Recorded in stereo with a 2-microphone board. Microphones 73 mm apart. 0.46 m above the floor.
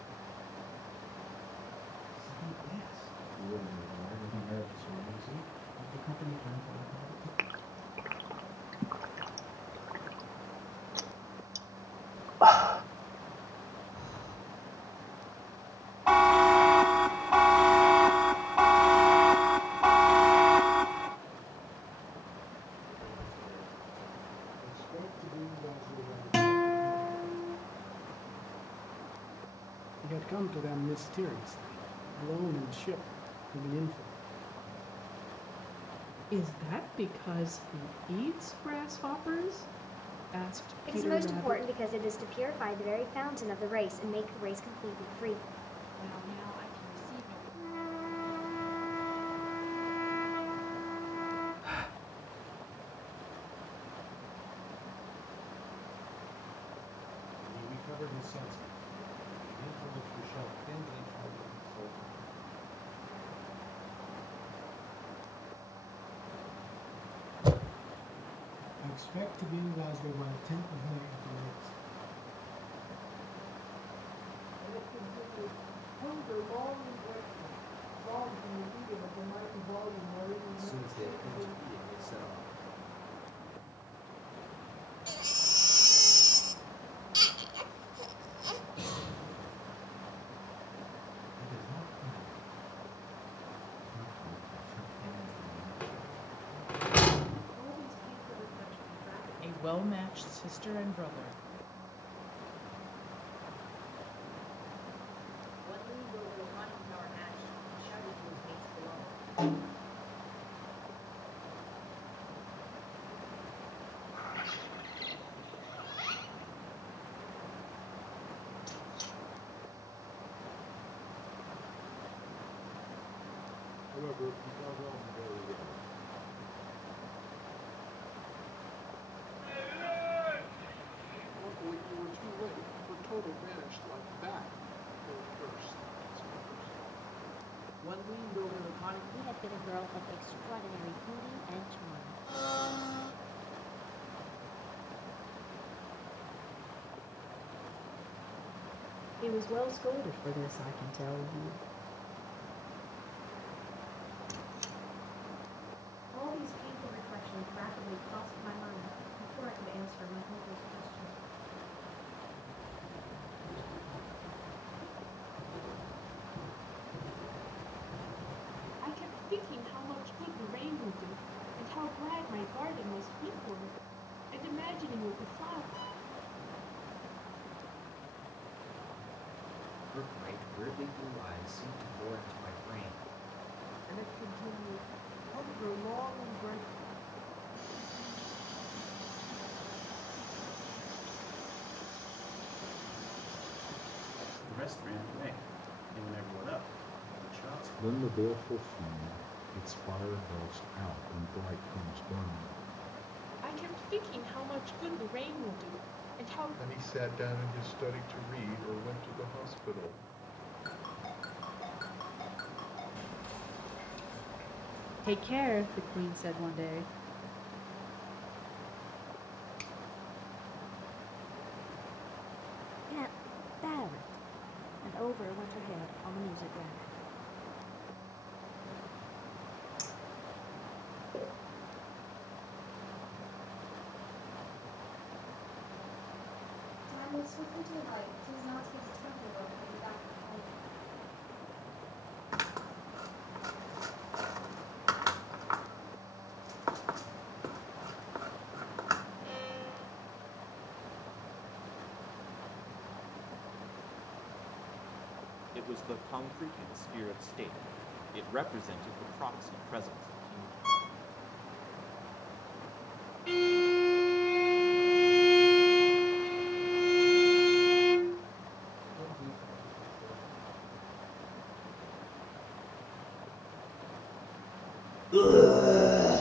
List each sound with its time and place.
2.1 s a man speaking: 10° left (ahead or behind), 4.5 m; by 7.3 s 45° left (ahead or behind), 3 m
7.4 s a gasp: 40° right (ahead or behind), 0.5 m
13.9 s breathing: 65° left (ahead or behind), 3 m
16.1 s a buzzer: 15° right (ahead or behind), 0.9 m
23.0 s tearing paper: 40° left (ahead or behind), 2.5 m
24.6 s a man speaking: 45° left (ahead or behind), 7.5 m
26.3 s a guitar: centre (ahead or behind), 3.5 m
30.0 s a man speaking: centre (ahead or behind), 1.3 m
36.3 s a woman speaking: 5° left (ahead or behind), 1.1 m
40.9 s a woman speaking: 5° left (ahead or behind), 1.7 m
46.0 s a woman speaking: 5° left (ahead or behind), 3.5 m
47.5 s a trumpet: 45° left (ahead or behind), 3.5 m
51.6 s a gasp: 15° right (ahead or behind), 2.0 m
57.4 s a man speaking: 35° left (ahead or behind), 9 m
60.7 s a man speaking: 15° left (ahead or behind), 2.5 m
67.4 s a whoosh: 75° right (ahead or behind), 0.9 m
68.8 s a man speaking: 50° left (ahead or behind), 3.5 m
74.6 s a woman speaking: 70° left (ahead or behind), 3.5 m
80.5 s a man speaking: 5° right (ahead or behind), 4.5 m
85.1 s a baby crying: 65° right (ahead or behind), 1.1 m
88.8 s an explosion: 85° left, 3.5 m
91.4 s a man speaking: 15° right (ahead or behind), 4.5 m
95.8 s a rattle: 25° left (ahead or behind), 1.4 m
97.5 s a woman speaking: 5° left (ahead or behind), 6 m
99.4 s a woman speaking: 5° left (ahead or behind), 1.7 m
105.7 s a woman speaking: 20° right (ahead or behind), 2 m
109.4 s a snare drum: 65° left (ahead or behind), 6.5 m
114.1 s a bird: 60° left (ahead or behind), 0.9 m
118.7 s a squeak: 85° left, 8 m
123.9 s a man speaking: 15° left (ahead or behind), 1.5 m
129.4 s singing: 25° right (ahead or behind), 1.1 m
131.4 s a woman speaking: 20° right (ahead or behind), 1.2 m
137.8 s a woman speaking: 40° right (ahead or behind), 1.7 m
139.1 s a woman speaking: 20° left (ahead or behind), 0.8 m
142.3 s a blender: 75° left (ahead or behind), 0.6 m
149.2 s a woman speaking: 20° left (ahead or behind), 1.3 m
154.3 s a squeak: 45° right (ahead or behind), 0.9 m
156.1 s a woman speaking: 30° left (ahead or behind), 4.5 m
162.6 s writing: 85° left, 7.5 m
168.8 s a woman speaking: 35° right (ahead or behind), 1.4 m
175.7 s a violin: 45° left (ahead or behind), 8.5 m
179.9 s a man speaking: 5° left (ahead or behind), 6 m
183.9 s a woman speaking: 45° left (ahead or behind), 2.5 m
187.6 s a running tap: 25° left (ahead or behind), 6 m
194.5 s a man speaking: centre (ahead or behind), 6 m
197.8 s a man speaking: 10° left (ahead or behind), 1.1 m
203.4 s a woman speaking: centre (ahead or behind), 2 m
206.6 s a man speaking: 15° left (ahead or behind), 2 m
210.7 s a ringtone: 70° left (ahead or behind), 4 m
212.9 s whispering: 20° left (ahead or behind), 2.0 m
215.0 s a woman speaking: 20° right (ahead or behind), 0.8 m
219.6 s a finger snap: 15° left (ahead or behind), 1.0 m
222.9 s a woman speaking: 30° left (ahead or behind), 0.8 m
229.8 s a clink: 80° left, 3.5 m
231.1 s a pop: 25° right (ahead or behind), 1.9 m
236.9 s a woman speaking: 85° left, 7.5 m
242.3 s scissors: 50° right (ahead or behind), 0.8 m
249.2 s a violin: 20° right (ahead or behind), 2 m
255.6 s a man speaking: 15° right (ahead or behind), 0.8 m
260.6 s a violin: 10° left (ahead or behind), 1.5 m
263.3 s a violin: centre (ahead or behind), 1.8 m
269.0 s a man speaking: 80° left, 6 m
275.1 s a scream: 30° left (ahead or behind), 8 m